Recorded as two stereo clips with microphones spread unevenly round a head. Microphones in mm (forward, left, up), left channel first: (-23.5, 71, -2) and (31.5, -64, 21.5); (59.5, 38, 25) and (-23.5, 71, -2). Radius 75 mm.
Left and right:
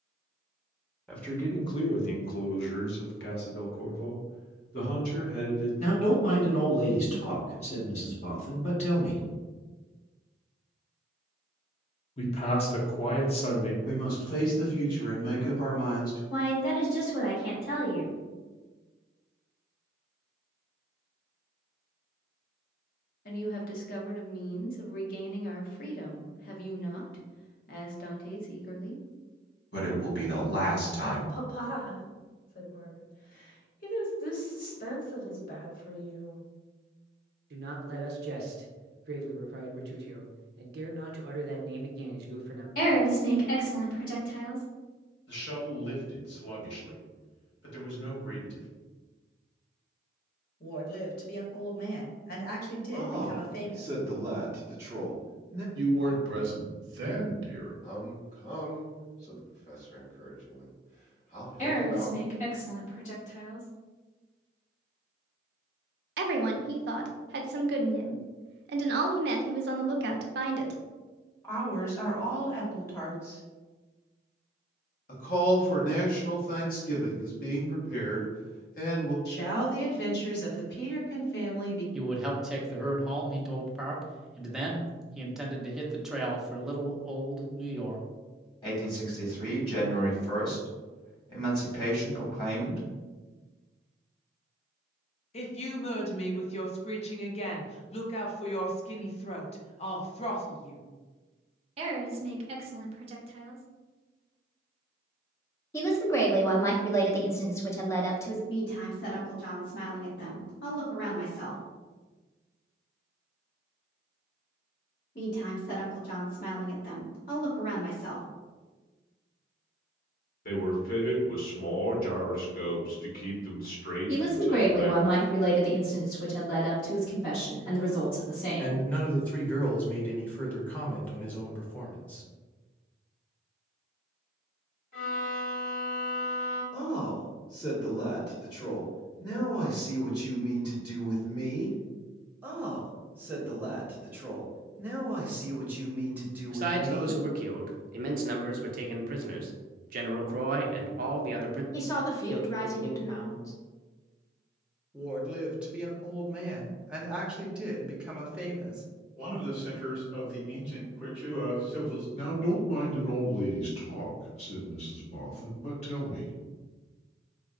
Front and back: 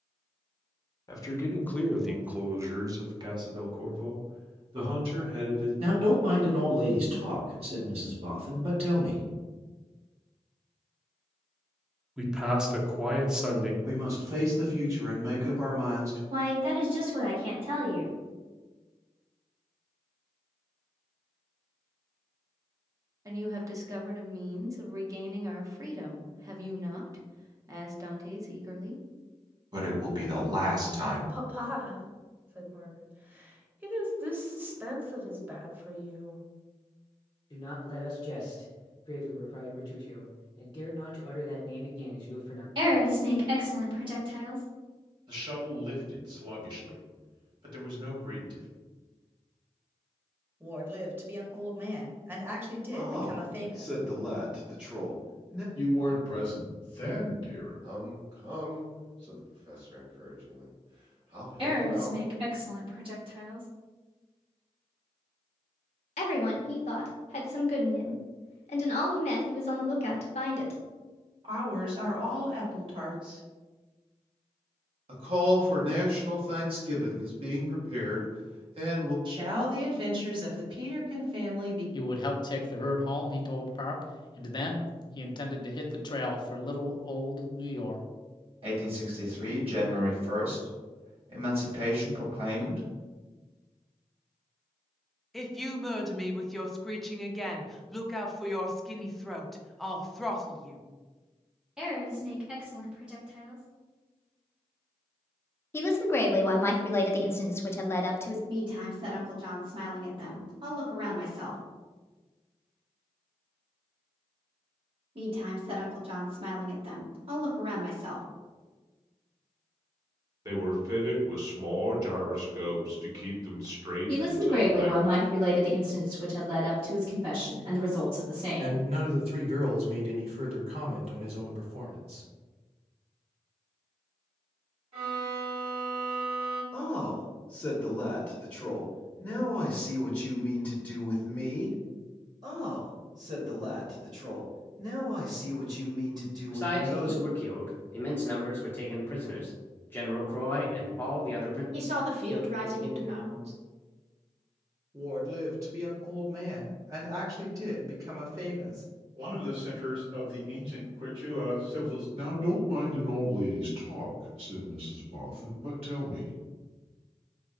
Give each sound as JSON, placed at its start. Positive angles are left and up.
{"t": 1.1, "sound": "a man speaking", "azimuth_deg": 30, "distance_m": 0.8}
{"t": 5.8, "sound": "a man speaking", "azimuth_deg": 160, "distance_m": 1.4}
{"t": 12.2, "sound": "a man speaking", "azimuth_deg": 95, "distance_m": 0.7}
{"t": 13.8, "sound": "a man speaking", "azimuth_deg": 115, "distance_m": 1.3}
{"t": 16.3, "sound": "a woman speaking", "azimuth_deg": 140, "distance_m": 1.5}
{"t": 23.2, "sound": "a woman speaking", "azimuth_deg": 120, "distance_m": 0.7}
{"t": 29.7, "sound": "a man speaking", "azimuth_deg": 120, "distance_m": 1.4}
{"t": 31.3, "sound": "a woman speaking", "azimuth_deg": 100, "distance_m": 0.9}
{"t": 37.5, "sound": "a man speaking", "azimuth_deg": -75, "distance_m": 0.7}
{"t": 42.8, "sound": "a woman speaking", "azimuth_deg": 140, "distance_m": 1.6}
{"t": 45.3, "sound": "a man speaking", "azimuth_deg": 125, "distance_m": 1.4}
{"t": 50.6, "sound": "a woman speaking", "azimuth_deg": 100, "distance_m": 0.9}
{"t": 52.9, "sound": "a man speaking", "azimuth_deg": -145, "distance_m": 0.6}
{"t": 55.8, "sound": "a man speaking", "azimuth_deg": -85, "distance_m": 0.8}
{"t": 57.8, "sound": "a man speaking", "azimuth_deg": 150, "distance_m": 1.9}
{"t": 61.6, "sound": "a woman speaking", "azimuth_deg": 155, "distance_m": 1.3}
{"t": 66.2, "sound": "a woman speaking", "azimuth_deg": -55, "distance_m": 0.6}
{"t": 71.4, "sound": "a woman speaking", "azimuth_deg": -175, "distance_m": 1.0}
{"t": 75.1, "sound": "a man speaking", "azimuth_deg": 150, "distance_m": 1.0}
{"t": 79.2, "sound": "a woman speaking", "azimuth_deg": 130, "distance_m": 1.1}
{"t": 81.9, "sound": "a man speaking", "azimuth_deg": 25, "distance_m": 0.6}
{"t": 88.6, "sound": "a man speaking", "azimuth_deg": 175, "distance_m": 1.6}
{"t": 95.3, "sound": "a woman speaking", "azimuth_deg": 75, "distance_m": 0.6}
{"t": 101.8, "sound": "a woman speaking", "azimuth_deg": -120, "distance_m": 0.7}
{"t": 105.7, "sound": "a woman speaking", "azimuth_deg": 50, "distance_m": 0.6}
{"t": 108.5, "sound": "a woman speaking", "azimuth_deg": 130, "distance_m": 0.8}
{"t": 115.2, "sound": "a woman speaking", "azimuth_deg": 150, "distance_m": 1.4}
{"t": 120.5, "sound": "a man speaking", "azimuth_deg": 130, "distance_m": 1.1}
{"t": 124.1, "sound": "a woman speaking", "azimuth_deg": 145, "distance_m": 1.9}
{"t": 128.6, "sound": "a man speaking", "azimuth_deg": -165, "distance_m": 0.8}
{"t": 134.9, "sound": "a violin", "azimuth_deg": 150, "distance_m": 1.5}
{"t": 136.7, "sound": "a man speaking", "azimuth_deg": 40, "distance_m": 0.8}
{"t": 142.4, "sound": "a man speaking", "azimuth_deg": -145, "distance_m": 0.8}
{"t": 146.5, "sound": "a man speaking", "azimuth_deg": -85, "distance_m": 0.5}
{"t": 151.7, "sound": "a woman speaking", "azimuth_deg": -175, "distance_m": 0.6}
{"t": 154.9, "sound": "a woman speaking", "azimuth_deg": -155, "distance_m": 0.7}
{"t": 159.2, "sound": "a man speaking", "azimuth_deg": 175, "distance_m": 1.3}
{"t": 162.2, "sound": "a man speaking", "azimuth_deg": 160, "distance_m": 1.7}